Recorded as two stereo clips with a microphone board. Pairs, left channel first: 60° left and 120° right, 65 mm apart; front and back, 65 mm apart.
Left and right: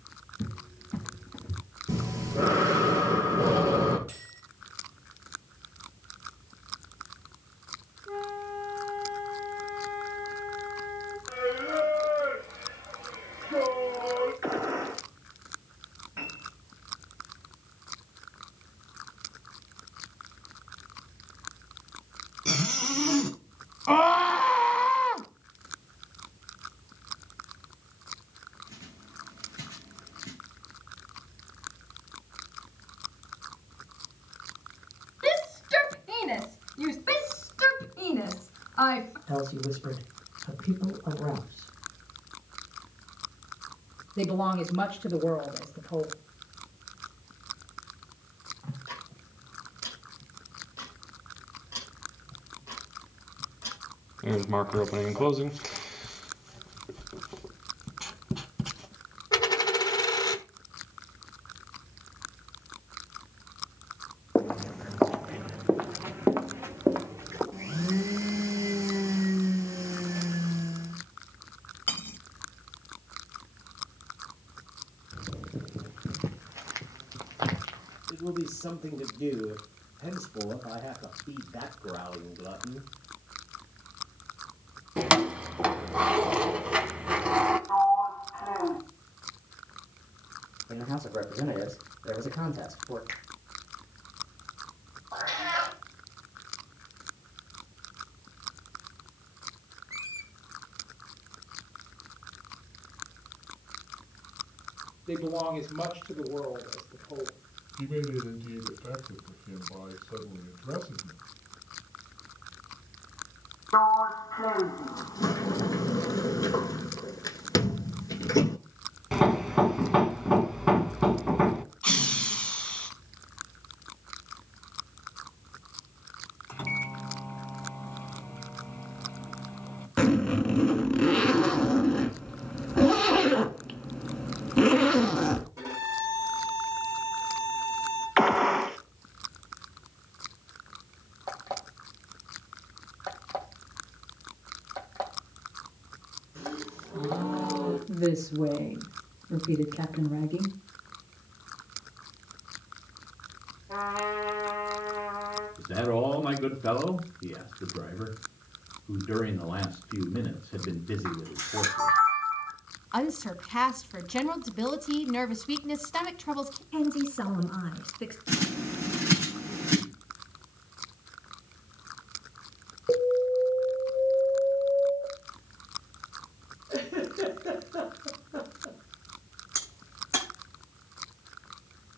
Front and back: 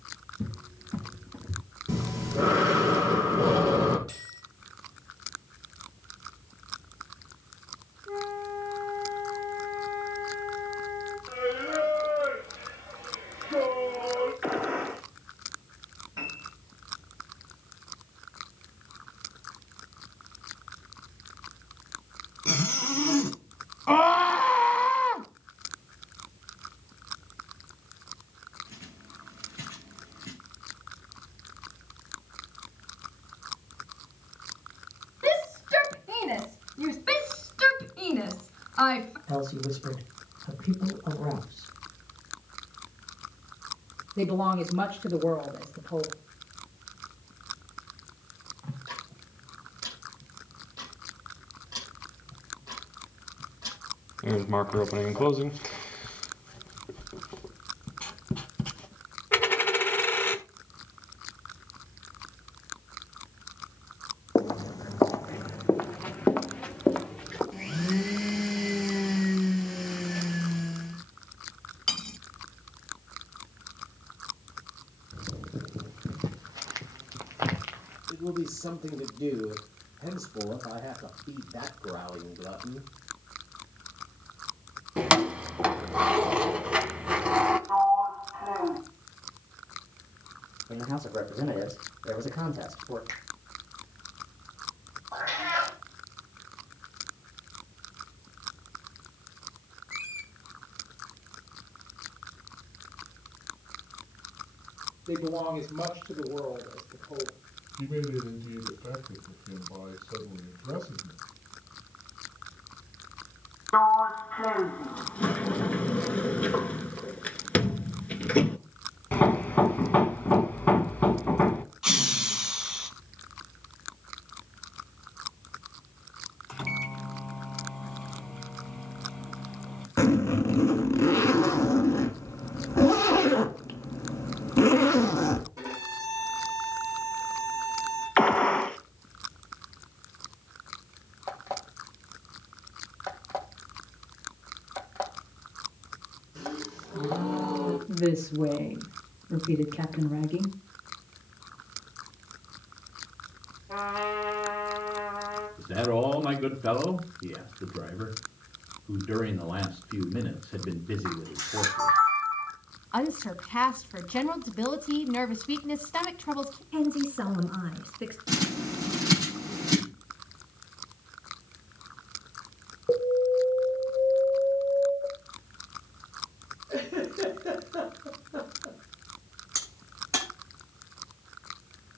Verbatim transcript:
I... Elsie whispered, "The people of Ralphs. They belong as much to the world as the pole." There's marker opening and closing. It will be something to do. Henceforth, I have to feed that growling glutton. In the House of Representatives, there was a contest for... They belong as much to the world as the Pope. He made it indeed effective for him by suddenly addressing him. Doors "This way," repeated Captain Raggy. "Is that all, my good fellow?" he asked the driver, who during the last few minutes had been busy with his horses. "Unsurpassed for general debility, nervous weakness, stomach troubles." Kenzie's solemn eyes fixed...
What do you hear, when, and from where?
0.4 s a cupboard door: 135° left, 2.0 m
1.9 s breathing: 150° right, 3 m
4.1 s a bell: 170° right, 5 m
8.1 s a flute: 170° left, 2 m
11.3 s singing: 150° right, 5.5 m
14.4 s a gunshot: 125° right, 3 m
16.2 s a piano: 165° right, 9 m
22.4 s a zipper: 10° right, 1.6 m
23.9 s a scream: 25° left, 1.0 m
28.7 s a bird: 140° right, 8.5 m
35.2 s a shout: 145° left, 2.5 m
37.1 s a shout: 70° left, 1.6 m
39.3 s a man speaking: 165° right, 6 m
44.2 s a woman speaking: 140° left, 2.5 m
48.6 s ticking: 165° right, 4.5 m
54.2 s writing: 40° right, 0.9 m
59.3 s a dropped coin: 60° left, 1.0 m
64.3 s footsteps: straight ahead, 0.6 m; by 67.4 s 80° right, 1.7 m
67.5 s a blender: 90° right, 1.2 m
71.9 s cutlery clinking: 75° left, 0.7 m
75.1 s footsteps: 165° left, 2.0 m; by 78.0 s 125° right, 1.8 m
78.1 s a man speaking: 175° right, 5.5 m
85.0 s keys jangling: 150° right, 0.8 m
87.7 s a sliding door: 130° left, 3 m
90.7 s a man speaking: 160° right, 4.5 m
93.1 s a finger snap: 175° right, 3 m
95.1 s a cat meowing: 135° right, 3 m
99.9 s a squeak: 130° right, 2.5 m
105.1 s a woman speaking: 155° left, 3.5 m
107.8 s a man speaking: 170° left, 5 m
113.7 s a sliding door: 65° left, 0.6 m
119.1 s hammering: 40° right, 0.8 m
121.8 s laughter: 115° left, 1.1 m
126.5 s a microwave: 85° left, 1.6 m
130.0 s a zipper: 15° right, 0.9 m
135.6 s a violin: 155° right, 6.5 m
138.2 s a gunshot: 45° right, 0.8 m
141.3 s an alarm clock: 135° right, 2 m
146.3 s a gasp: 170° right, 4.5 m
147.9 s a woman speaking: 135° right, 3.5 m
153.7 s a trumpet: 145° right, 4 m
155.6 s a man speaking: 120° left, 2.5 m
161.1 s a camera shutter: 170° right, 8.5 m
162.9 s a woman speaking: 15° right, 1.1 m
166.7 s a woman speaking: 125° left, 1.9 m
168.3 s a bird: 165° right, 5 m
172.9 s an alarm: 5° left, 1.4 m
176.7 s a giggle: 155° right, 9.5 m
179.6 s a crack: 155° right, 2.5 m